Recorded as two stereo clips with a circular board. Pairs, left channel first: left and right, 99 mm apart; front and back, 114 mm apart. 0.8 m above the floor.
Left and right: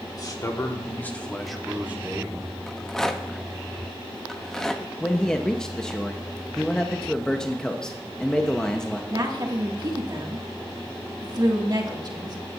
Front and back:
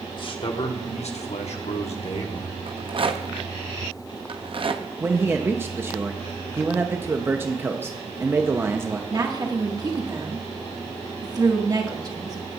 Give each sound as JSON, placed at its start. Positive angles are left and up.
{"t": 0.2, "sound": "a man speaking", "azimuth_deg": 40, "distance_m": 1.7}
{"t": 2.7, "sound": "a rattle", "azimuth_deg": 175, "distance_m": 0.7}
{"t": 5.0, "sound": "a man speaking", "azimuth_deg": 160, "distance_m": 0.8}
{"t": 9.1, "sound": "a woman speaking", "azimuth_deg": -130, "distance_m": 1.8}